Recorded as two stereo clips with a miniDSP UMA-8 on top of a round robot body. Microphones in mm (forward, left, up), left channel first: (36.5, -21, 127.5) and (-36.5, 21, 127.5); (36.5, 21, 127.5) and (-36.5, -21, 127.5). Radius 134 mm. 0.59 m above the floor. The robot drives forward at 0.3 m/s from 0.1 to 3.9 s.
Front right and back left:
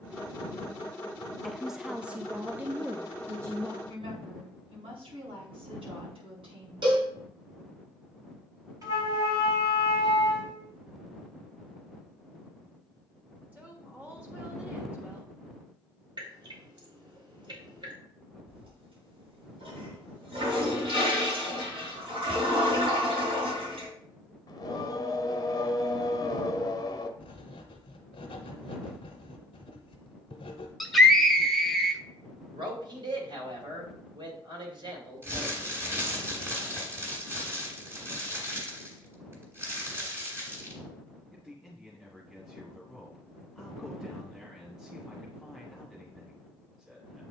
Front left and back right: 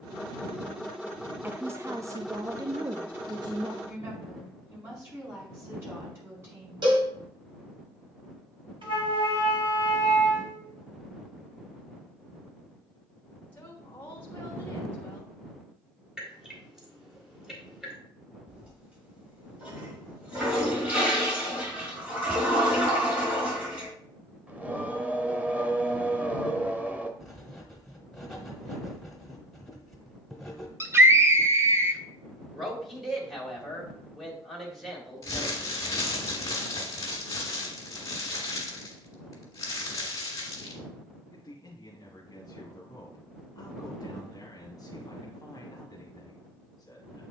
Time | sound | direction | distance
1.4 | a woman speaking | 120° right | 0.7 m
3.9 | a woman speaking | 150° left | 4.5 m
6.8 | a cowbell | 175° left | 2.5 m
8.8 | a flute | 165° right | 2.5 m
13.5 | a woman speaking | 85° left | 1.4 m
16.2 | dripping | 125° left | 2.5 m
18.5 | a toilet flushing | 140° left | 4 m
24.5 | singing | 75° right | 0.8 m
27.2 | writing | 60° right | 0.6 m
30.8 | a scream | 120° right | 1.4 m
32.5 | a man speaking | 120° left | 2.5 m
35.2 | crumpling | 85° left | 1.8 m
41.3 | a man speaking | 60° left | 1.6 m